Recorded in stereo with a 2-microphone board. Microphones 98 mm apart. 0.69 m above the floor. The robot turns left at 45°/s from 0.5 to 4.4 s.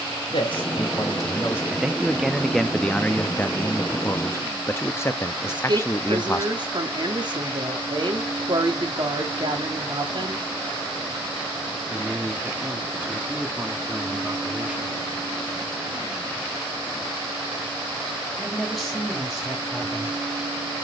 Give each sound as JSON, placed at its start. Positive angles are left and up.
{"t": 0.3, "sound": "a man speaking", "azimuth_deg": 70, "distance_m": 2.5}
{"t": 1.7, "sound": "a man speaking", "side_deg": -10, "distance_m": 0.6}
{"t": 5.5, "sound": "a woman speaking", "side_deg": -50, "distance_m": 1.4}
{"t": 11.9, "sound": "a man speaking", "side_deg": -10, "distance_m": 1.3}
{"t": 18.4, "sound": "a woman speaking", "side_deg": 5, "distance_m": 3.0}